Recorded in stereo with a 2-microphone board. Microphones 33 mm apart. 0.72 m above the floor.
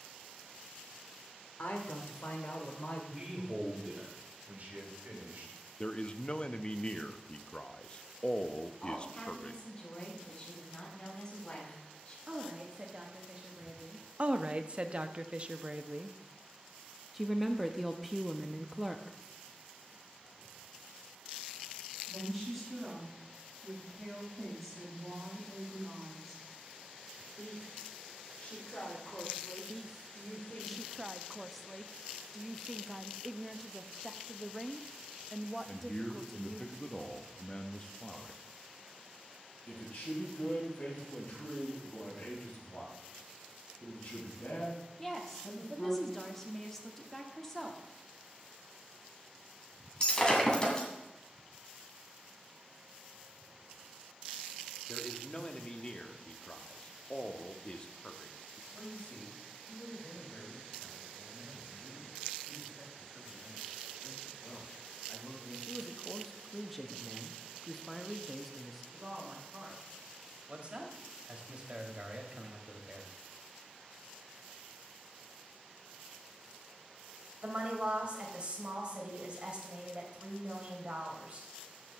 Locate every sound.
1.6 s a man speaking: 70° left (ahead or behind), 1.7 m; by 3.0 s 75° left (ahead or behind), 2.5 m
3.1 s a man speaking: 10° right (ahead or behind), 1.9 m
4.5 s a man speaking: 55° right (ahead or behind), 2.5 m
5.8 s a man speaking: 30° left (ahead or behind), 0.5 m
8.8 s a woman speaking: 45° left (ahead or behind), 4.5 m
12.3 s a woman speaking: 30° right (ahead or behind), 1.1 m
14.2 s a woman speaking: 35° right (ahead or behind), 0.6 m
17.1 s a woman speaking: 5° right (ahead or behind), 0.5 m
22.1 s a woman speaking: 5° left (ahead or behind), 4.5 m
27.4 s a woman speaking: 60° left (ahead or behind), 2.5 m
29.7 s a woman speaking: centre (ahead or behind), 0.5 m
35.6 s a man speaking: 25° left (ahead or behind), 0.9 m
39.7 s a man speaking: 70° left (ahead or behind), 5 m
45.0 s a woman speaking: 10° left (ahead or behind), 1.5 m
50.0 s breaking glass: 25° left (ahead or behind), 2 m
54.9 s a man speaking: 30° left (ahead or behind), 0.9 m
58.7 s a man speaking: 50° left (ahead or behind), 4 m
65.7 s a man speaking: 5° left (ahead or behind), 0.8 m
68.9 s a woman speaking: 40° right (ahead or behind), 3 m
70.5 s a man speaking: 40° right (ahead or behind), 1.6 m
77.4 s a woman speaking: 35° right (ahead or behind), 3 m